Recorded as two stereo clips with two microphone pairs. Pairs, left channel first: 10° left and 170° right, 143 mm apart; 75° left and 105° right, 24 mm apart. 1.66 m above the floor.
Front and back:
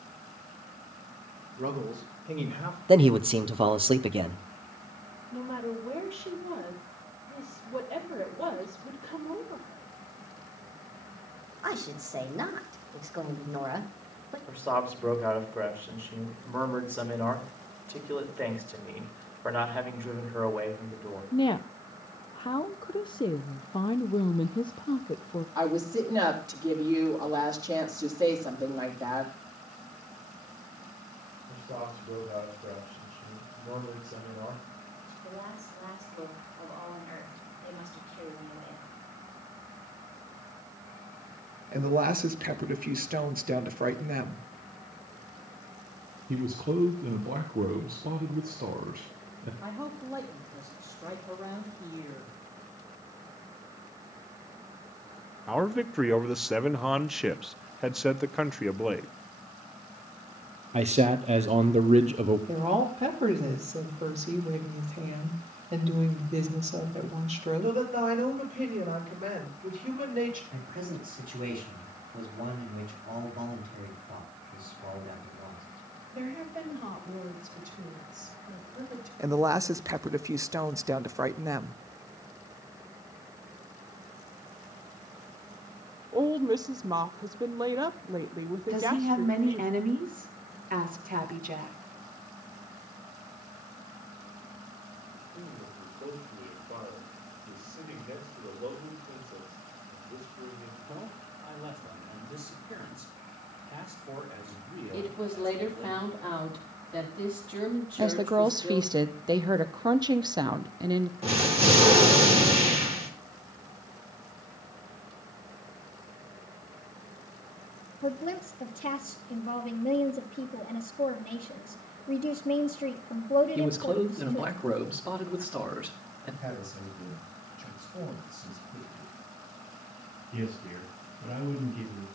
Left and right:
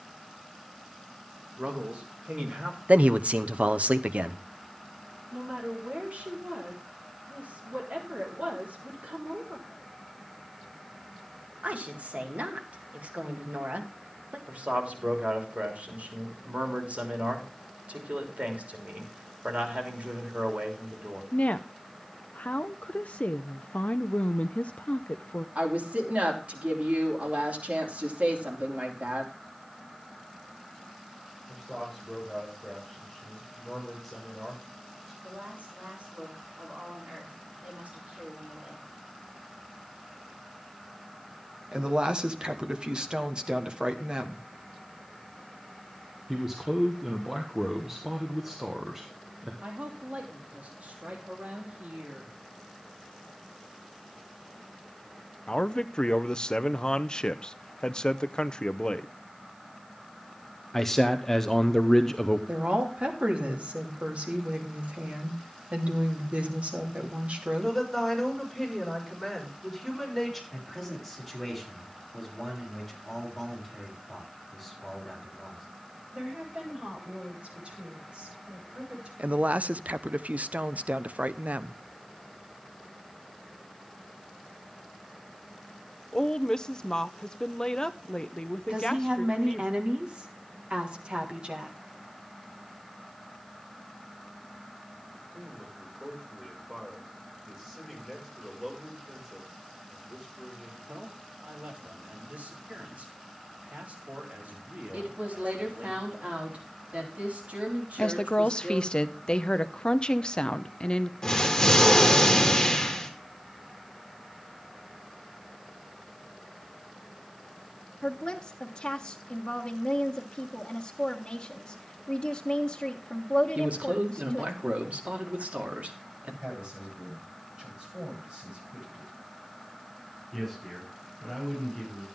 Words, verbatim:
Ruggles, hanging half... Then he would seem to fall asleep again. No matter where she was, this whatever it was would come over her. I should say not, exclaimed Nora. But her sobs broke out afresh, and she murmured some inarticulate thanks to me for not having driven her away from the door. Now, how could a sailor find room in his pocket for... I was sitting up to give you a last chance to say something like that. Her sobs broke out afresh, and she murmured some inarticulate... The last, last book of all on earth, they must have carried him away. And the lasses peppered a few stones down to frighten them. He was clothed in a black robe spotted with stars. I hope lightning doesn't strike around here. Our victory over the seven Han ships had set the country ablaze. I sat as on the ridge of a... They're all Pepperses, said Percy, waving his hand and doing business up at one stroke. So that thine own opinion I commend, with human nature... My present situation was one in which all voluntary thought was swallowed up at once. There have been hot words between us. And the lasses peppered a few stones down to frighten them. Old Missus Moth has been laid up lately with a gastric fever. Does he have many enemies? Asked Tabby Jack. Sitting next to the lovely princess and whispering in... Well, I left them, and this appearance passed for as real... It was later found out that this German church... As the girls feasted, they heard a crunching sound, and in... Her glimpse of tasks involving millions of people and a score of nations reduced Main Street from bloated... He was clothed in a black robe spotted with stars, and Paris has been transformed since quickly. Yes, dear, but I wouldn't give you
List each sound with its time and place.
1.6 s a man speaking: 145° right, 2.5 m; by 2.8 s 130° right, 3.5 m
2.9 s a man speaking: 120° right, 0.7 m
5.3 s a woman speaking: 125° right, 4 m
11.6 s a woman speaking: 105° right, 1.8 m
14.5 s a man speaking: 95° right, 3 m
21.3 s a woman speaking: 65° left, 0.5 m
25.6 s a woman speaking: 110° right, 3 m
31.5 s a man speaking: 170° left, 9 m
35.2 s a woman speaking: 135° right, 7.5 m
41.7 s a woman speaking: 160° right, 1.4 m
46.3 s a man speaking: straight behind, 1.4 m
49.6 s a man speaking: 105° right, 2.5 m
55.5 s a man speaking: 100° left, 0.6 m
60.7 s a man speaking: 145° left, 0.7 m
62.5 s a woman speaking: 130° right, 2.5 m
67.6 s a woman speaking: 165° left, 6 m
70.5 s a man speaking: 175° left, 7 m
76.1 s a woman speaking: 145° right, 7.5 m
79.2 s a woman speaking: 105° right, 0.5 m
86.1 s a woman speaking: 130° left, 0.7 m
88.7 s a woman speaking: 155° right, 1.9 m
95.1 s a man speaking: straight behind, 6.5 m
100.9 s a man speaking: 120° right, 4 m
104.9 s a woman speaking: 115° right, 4.5 m
108.0 s a woman speaking: 125° left, 0.7 m
111.2 s an explosion: 140° left, 2.5 m
118.0 s a woman speaking: 35° left, 1.3 m
123.5 s a man speaking: 90° right, 2 m
126.4 s a man speaking: 145° right, 7.5 m
130.3 s a man speaking: 160° left, 8 m